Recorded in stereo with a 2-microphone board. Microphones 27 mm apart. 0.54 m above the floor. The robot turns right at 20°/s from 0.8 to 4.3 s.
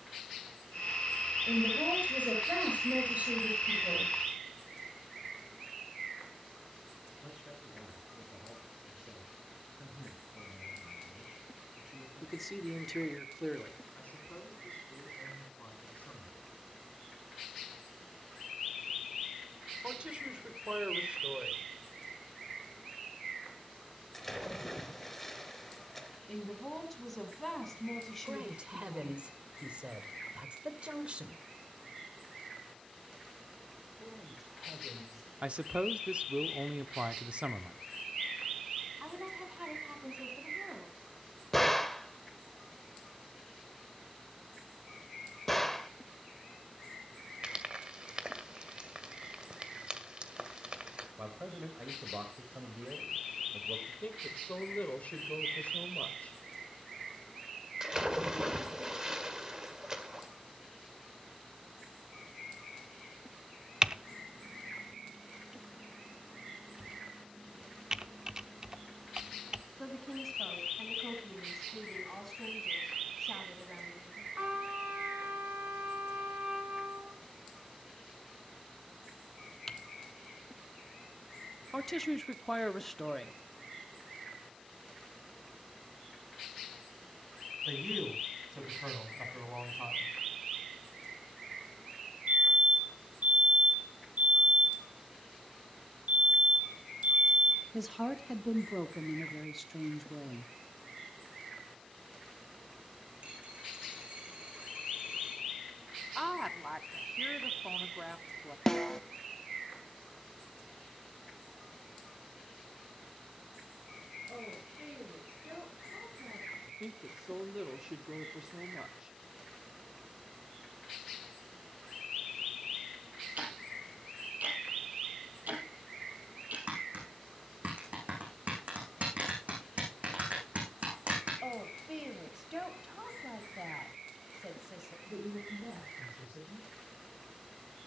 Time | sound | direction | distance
1.5 | a woman speaking | 90° right | 9.5 m
7.2 | a man speaking | 25° right (ahead or behind) | 6 m
12.2 | a man speaking | 5° left (ahead or behind) | 1.6 m
13.9 | a man speaking | 75° left (ahead or behind) | 5.5 m
19.8 | a woman speaking | 45° right (ahead or behind) | 2.5 m
24.1 | a splash | 5° left (ahead or behind) | 3.5 m
26.3 | a woman speaking | 5° left (ahead or behind) | 4 m
28.2 | a man speaking | 45° right (ahead or behind) | 2 m
34.0 | a man speaking | 10° right (ahead or behind) | 2 m
35.4 | a man speaking | 40° right (ahead or behind) | 0.8 m
39.0 | a woman speaking | 40° right (ahead or behind) | 4 m
41.5 | a gunshot | 10° left (ahead or behind) | 1.1 m
47.4 | frying | 35° right (ahead or behind) | 1.9 m
51.2 | a man speaking | 60° right (ahead or behind) | 2 m
53.9 | a woman speaking | 65° left (ahead or behind) | 1.8 m
57.8 | a splash | 25° right (ahead or behind) | 2 m
63.8 | typing on a keyboard | 25° right (ahead or behind) | 0.6 m
69.8 | a woman speaking | centre (ahead or behind) | 3.5 m
74.4 | a trumpet | 75° right (ahead or behind) | 6 m
79.7 | typing on a keyboard | 15° left (ahead or behind) | 1.1 m
81.7 | a woman speaking | 10° left (ahead or behind) | 0.8 m
87.7 | a man speaking | 25° right (ahead or behind) | 4.5 m
92.3 | a fire alarm | 60° right (ahead or behind) | 9.5 m
97.7 | a woman speaking | centre (ahead or behind) | 0.9 m
103.1 | a dropped coin | 45° right (ahead or behind) | 7.5 m
106.2 | a woman speaking | centre (ahead or behind) | 1.1 m
108.7 | a snare drum | 20° left (ahead or behind) | 0.8 m
114.3 | a woman speaking | 80° right | 8.5 m
116.7 | a woman speaking | 20° right (ahead or behind) | 1.0 m
123.4 | ticking | 85° right | 4 m
126.7 | tapping | 60° right (ahead or behind) | 8 m
131.4 | a woman speaking | 15° right (ahead or behind) | 2.5 m
135.1 | a woman speaking | 75° right (ahead or behind) | 8.5 m